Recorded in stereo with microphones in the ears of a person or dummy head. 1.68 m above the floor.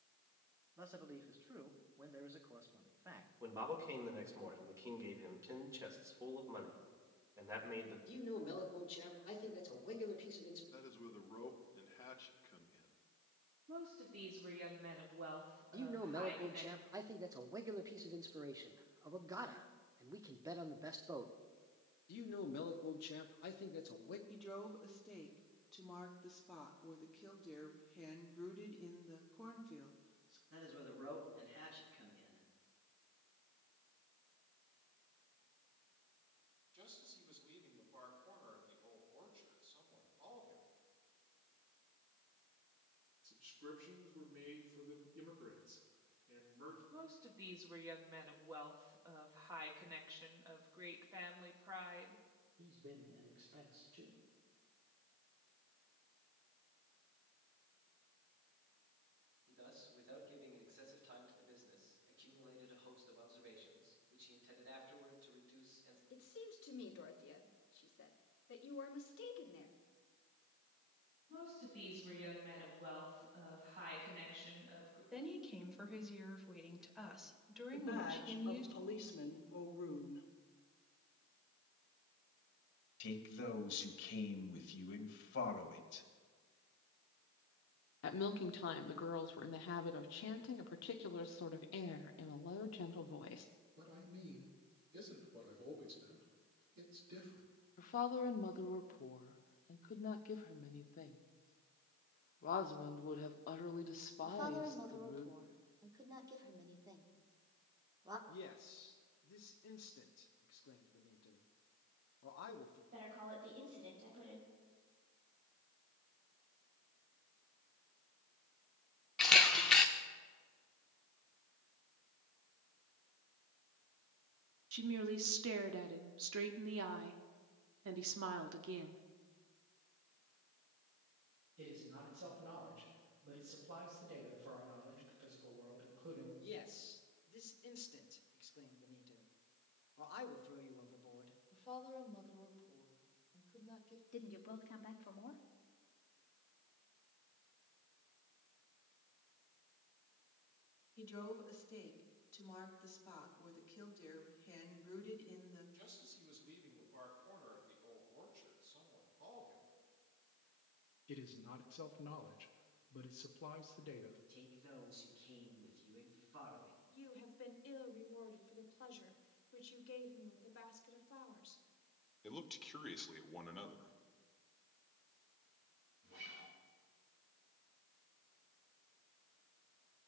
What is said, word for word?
Thus, a belief is true when there is a corresponding fact. When Baba came the next morning, the king gave him ten chests full of money, and that made the... Do you know Malachite chaff? I think that's a regular piece of inspiration. That is where the rope and hatchet come in. Most of these were young men of wealth. Do you know Malachite chaff? I think that's a regular piece of inspiration. A regatta, and we can bet on the best boat. Do you know Malachite chaff? I think that's a wig. He drove a stake to mark the spot where the killdeer hen brooded in the cornfield. That is where the rope and hatchet come in. Just as he was leaving the far corner of the old orchard, someone called him. Subscriptions were made for the immigrants and merchants. Most of these were young men of wealth, of high connection, of great family pride. He's been an expense, too. He thus, without giving excessive time to the business, accumulated a host of observations, which he intended afterward to reduce and... It seems to me, Dorothea, she said, that you are mistaken there. Most of these were young men of wealth, of high connection, of... Then he came for his year of waiting to us, during the which he amused policeman O'Roon. Take those who came with you and follow it. At milking time, the girls were in the habit of chanting a particular sort of air in a low, gentle voice. What I mean isn't what I've always meant. It's different. Her father and mother were poor and could not give her many things. Rosalind would have utterly despised her father and mother were rude... poor and could not give her many things. Ro yes, this instant, exclaimed Remington. Or I will... Better call it the incident, I put it. She merely stared at him, straight in the eye, and he smiled again. It is not itself knowledge, but it supplies the data for our knowledge of the physical world, including... Yes, this instant, exclaimed Remington, or I will throw you overboard. Her father and mother were poor, and could not give... Didn't you both come back for more? He drove a stake to mark the spot where the killdeer hen brooded in the... Just as he was leaving the far corner of the old orchard, someone called him. It is not itself knowledge, but it supplies the data. Take those who came with you and follow it. You have been ill rewarded for the pleasure which you gave me with a basket of flowers. They looked curiously at one another.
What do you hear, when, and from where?
0.8 s a man speaking: 15° right (ahead or behind), 0.9 m
3.4 s a man speaking: 20° right (ahead or behind), 2.0 m
8.1 s a man speaking: 30° left (ahead or behind), 1.6 m
10.7 s a man speaking: 15° left (ahead or behind), 1.3 m
13.7 s a woman speaking: 60° right (ahead or behind), 1.2 m
15.7 s a man speaking: 15° right (ahead or behind), 0.5 m
22.1 s a man speaking: 60° left (ahead or behind), 0.7 m
24.3 s a woman speaking: centre (ahead or behind), 0.9 m
30.5 s a man speaking: 85° right, 5 m
36.7 s a man speaking: 35° right (ahead or behind), 4.5 m
43.2 s a man speaking: 70° right (ahead or behind), 4 m
46.9 s a woman speaking: 20° right (ahead or behind), 1.1 m
52.6 s a man speaking: 55° right (ahead or behind), 1.4 m
59.5 s a man speaking: 70° right (ahead or behind), 3.5 m
66.1 s a woman speaking: 75° left (ahead or behind), 1.4 m
71.3 s a woman speaking: 50° right (ahead or behind), 5 m
75.1 s a woman speaking: centre (ahead or behind), 1.5 m
77.7 s a woman speaking: 70° left (ahead or behind), 1.5 m
83.0 s a man speaking: 70° left (ahead or behind), 1.5 m
88.0 s a woman speaking: 75° left (ahead or behind), 0.6 m
93.8 s a man speaking: 70° right (ahead or behind), 4.5 m
97.8 s a woman speaking: 45° left (ahead or behind), 0.7 m
104.2 s a woman speaking: 25° right (ahead or behind), 1.3 m
108.3 s a man speaking: 75° left (ahead or behind), 0.7 m
112.9 s a woman speaking: 50° right (ahead or behind), 3 m
119.2 s a camera shutter: 5° left (ahead or behind), 0.6 m
124.7 s a woman speaking: 85° right, 0.7 m
131.6 s a man speaking: 80° right, 3 m
136.4 s a man speaking: 70° left (ahead or behind), 1.3 m
141.5 s a woman speaking: 5° left (ahead or behind), 1.6 m
144.1 s a woman speaking: 50° left (ahead or behind), 0.9 m
151.0 s a woman speaking: 10° left (ahead or behind), 2 m
155.7 s a man speaking: 65° right (ahead or behind), 3.5 m
161.1 s a man speaking: 80° left, 0.7 m
164.3 s a man speaking: 85° right, 5 m
166.9 s a woman speaking: 75° left (ahead or behind), 1.3 m
172.2 s a man speaking: centre (ahead or behind), 0.9 m
176.0 s a guitar: 75° right (ahead or behind), 2.5 m